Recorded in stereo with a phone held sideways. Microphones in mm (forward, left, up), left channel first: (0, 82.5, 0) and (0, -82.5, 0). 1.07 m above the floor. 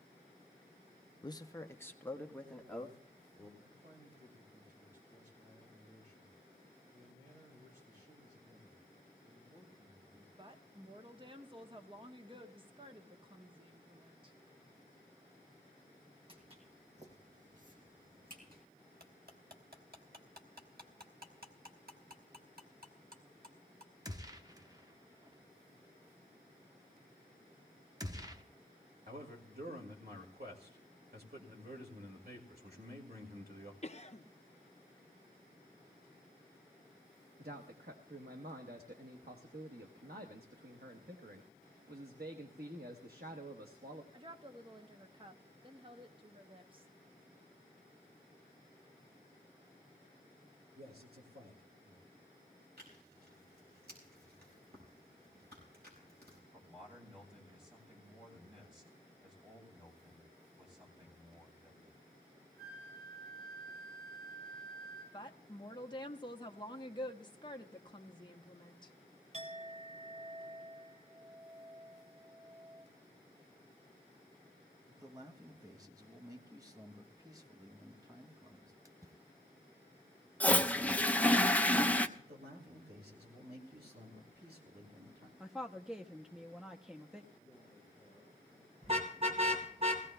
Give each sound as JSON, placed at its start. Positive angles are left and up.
{"t": 1.2, "sound": "a man speaking", "side_deg": 25, "distance_m": 0.5}
{"t": 3.6, "sound": "a man speaking", "side_deg": -60, "distance_m": 4.5}
{"t": 10.4, "sound": "a woman speaking", "side_deg": -30, "distance_m": 1.0}
{"t": 16.3, "sound": "footsteps", "side_deg": -35, "distance_m": 2.0}
{"t": 19.0, "sound": "cutlery clinking", "side_deg": -70, "distance_m": 1.3}
{"t": 24.1, "sound": "a gunshot", "side_deg": -20, "distance_m": 0.7}
{"t": 29.1, "sound": "a man speaking", "side_deg": -70, "distance_m": 1.9}
{"t": 33.8, "sound": "a cough", "side_deg": 40, "distance_m": 0.8}
{"t": 37.4, "sound": "a man speaking", "side_deg": -70, "distance_m": 1.0}
{"t": 44.1, "sound": "a woman speaking", "side_deg": -30, "distance_m": 0.8}
{"t": 50.8, "sound": "a man speaking", "side_deg": -75, "distance_m": 1.9}
{"t": 52.8, "sound": "tearing paper", "side_deg": -80, "distance_m": 6.0}
{"t": 56.5, "sound": "a man speaking", "side_deg": -35, "distance_m": 4.5}
{"t": 62.6, "sound": "a flute", "side_deg": -75, "distance_m": 8.5}
{"t": 65.1, "sound": "a woman speaking", "side_deg": 25, "distance_m": 0.9}
{"t": 69.3, "sound": "a clink", "side_deg": -45, "distance_m": 3.0}
{"t": 74.9, "sound": "a man speaking", "side_deg": -20, "distance_m": 1.1}
{"t": 78.8, "sound": "a splash", "side_deg": -20, "distance_m": 0.6}
{"t": 80.4, "sound": "a toilet flushing", "side_deg": 10, "distance_m": 0.5}
{"t": 82.2, "sound": "a man speaking", "side_deg": -75, "distance_m": 2.0}
{"t": 85.4, "sound": "a woman speaking", "side_deg": -5, "distance_m": 0.6}
{"t": 87.3, "sound": "a man speaking", "side_deg": -30, "distance_m": 7.0}
{"t": 88.8, "sound": "a car horn", "side_deg": -40, "distance_m": 3.0}